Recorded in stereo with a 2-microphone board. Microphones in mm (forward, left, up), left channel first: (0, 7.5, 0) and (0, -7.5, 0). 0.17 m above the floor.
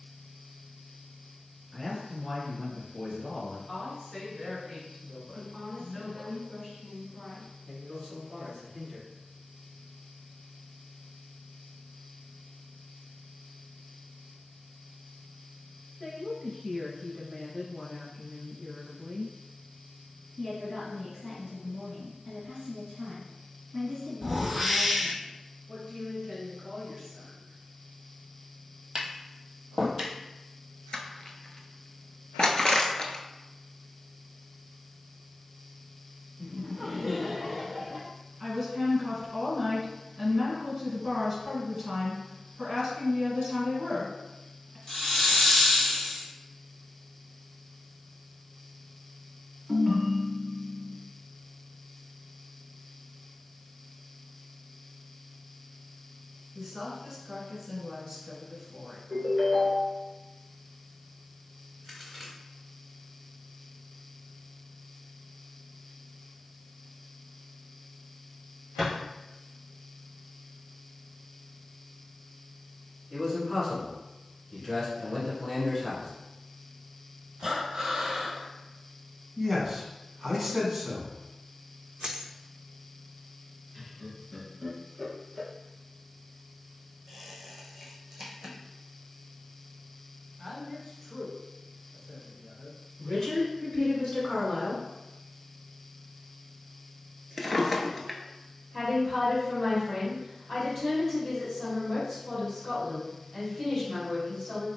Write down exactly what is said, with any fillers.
I asked him why he went with boys at all, and I say there ain't The nobody. honest and Nobody. unquestioning pride. I can go so far as to hinter Say, look a here, he demanded one afternoon irritably. He had forgotten the excitement of the morning and the passing of time, when distant voices aroused him. What do you intend to call your son? I was handcuffed all night, and men called to the bars part of the time for asking the others how they were. The softest carpets and rugs cover the floor. It was impossible. He dressed and went to Philander's house. Yes, I said so. And it's true, assented the other. Richard? Repeated Mister Carlyle. Having parted from my friend, I determined to visit some remote spot of Scotland and finish my work in solitude.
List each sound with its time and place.
1.7 s a man speaking: 30° left (ahead or behind), 1.8 m
3.7 s a woman speaking: 20° left (ahead or behind), 1.6 m
5.3 s a woman speaking: centre (ahead or behind), 1.5 m
7.7 s a man speaking: 20° left (ahead or behind), 1.8 m
16.0 s a woman speaking: 5° left (ahead or behind), 1.9 m
20.4 s a woman speaking: 30° left (ahead or behind), 1.8 m
24.2 s a whoosh: 15° right (ahead or behind), 0.5 m
25.7 s a woman speaking: 10° right (ahead or behind), 1.7 m
28.9 s tapping: 45° right (ahead or behind), 0.8 m
30.9 s crushing: 50° left (ahead or behind), 0.5 m
36.4 s laughter: 15° right (ahead or behind), 1.1 m
38.4 s a woman speaking: 20° right (ahead or behind), 1.5 m
44.9 s a hiss: 25° left (ahead or behind), 1.3 m
49.7 s a ringtone: 10° right (ahead or behind), 0.9 m
56.5 s a woman speaking: 15° right (ahead or behind), 1.4 m
59.1 s a ringtone: 5° right (ahead or behind), 1.4 m
61.9 s a crack: 20° left (ahead or behind), 1.8 m
68.8 s a thud: 5° right (ahead or behind), 1.7 m
73.1 s a man speaking: 30° left (ahead or behind), 1.6 m
77.4 s breathing: 35° right (ahead or behind), 0.9 m
79.4 s a man speaking: 25° right (ahead or behind), 1.0 m
82.0 s a dropped coin: 65° right (ahead or behind), 0.5 m
83.7 s laughter: 5° left (ahead or behind), 2.0 m
87.1 s a squeak: 20° right (ahead or behind), 1.1 m
90.4 s a man speaking: 30° left (ahead or behind), 1.2 m
93.0 s a woman speaking: 25° left (ahead or behind), 1.4 m
97.4 s a drawer: 5° left (ahead or behind), 0.5 m
98.7 s a woman speaking: 20° left (ahead or behind), 1.9 m